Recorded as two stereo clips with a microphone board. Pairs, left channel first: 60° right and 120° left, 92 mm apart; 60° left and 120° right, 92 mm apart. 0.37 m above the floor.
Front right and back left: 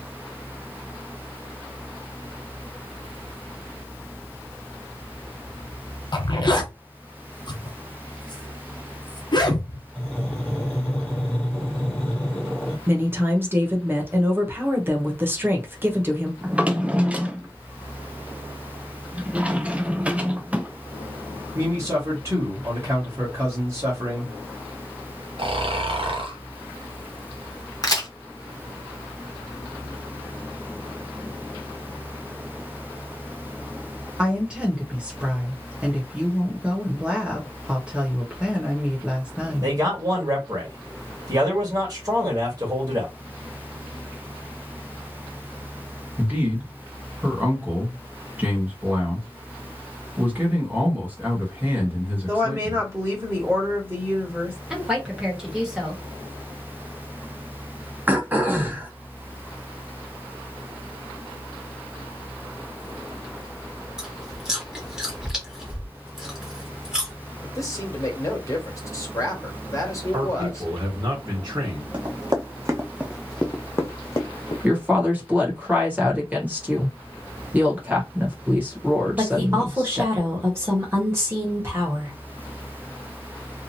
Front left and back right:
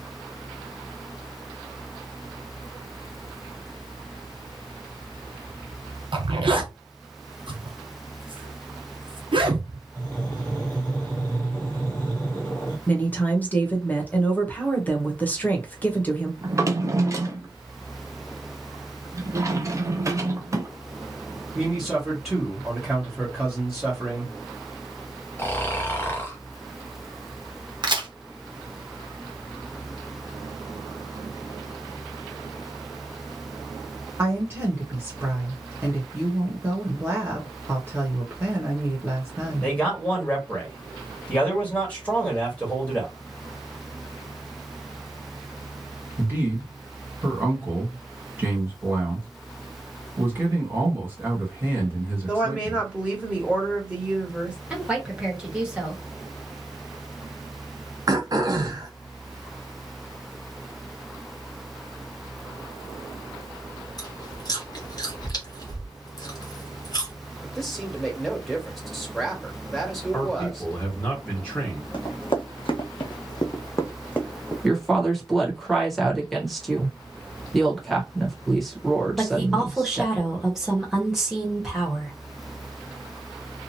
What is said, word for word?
Many times David met and overpowered them with the strength given to him. Mimi suffered too on account of her cousin's suffering. I intend to be spry, and if you won't go and blab, I'll tell you a plan I made last night. They got one rep ray. The other was not strong enough to hold it up. Indeed, her uncle, James Blount, was getting almost out of hand in his Though excitement. I may not believe in the order of the universe, I'm quite prepared to do so. This seemed to make no difference to Scrapper. That is who Our it was. Our people have not been trained. Your father's blood cries out against you, the old captain of police roared. But the awful shadow of some unseen power.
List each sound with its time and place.
6.1 s a zipper: 95° right, 0.8 m
9.9 s breathing: 10° left, 1.1 m
12.9 s a woman speaking: 105° left, 0.8 m
16.4 s a drawer: 165° right, 0.6 m
21.6 s a man speaking: 155° left, 1.4 m
25.4 s snoring: 125° left, 0.8 m
27.8 s a crack: 100° right, 1.0 m
34.2 s a woman speaking: 165° right, 0.9 m
39.6 s a man speaking: 130° left, 1.7 m
46.2 s a man speaking: 175° right, 1.8 m
52.3 s a woman speaking: 165° left, 1.9 m
54.7 s a woman speaking: 170° right, 1.4 m
58.1 s throat clearing: 170° right, 0.9 m
64.0 s chewing: 40° left, 1.2 m
67.4 s a man speaking: 30° right, 1.5 m
70.1 s a man speaking: 130° left, 1.3 m
71.9 s running footsteps: 90° left, 1.3 m; by 74.5 s 20° right, 1.3 m
74.6 s a woman speaking: 145° left, 1.1 m
79.2 s a woman speaking: 160° left, 1.2 m